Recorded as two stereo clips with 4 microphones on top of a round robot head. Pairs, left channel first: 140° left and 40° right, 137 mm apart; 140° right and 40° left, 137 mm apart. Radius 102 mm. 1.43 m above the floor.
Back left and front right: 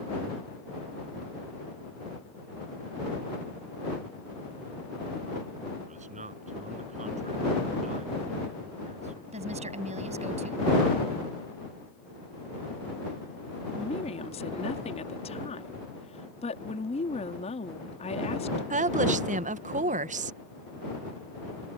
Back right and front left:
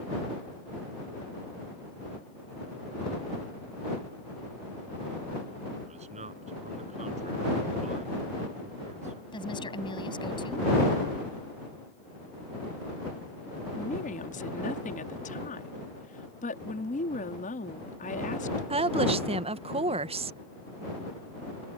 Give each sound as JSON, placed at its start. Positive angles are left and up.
{"t": 5.9, "sound": "a man speaking", "azimuth_deg": -5}
{"t": 9.3, "sound": "a woman speaking", "azimuth_deg": -85}
{"t": 13.8, "sound": "a woman speaking", "azimuth_deg": -175}
{"t": 18.7, "sound": "a woman speaking", "azimuth_deg": -10}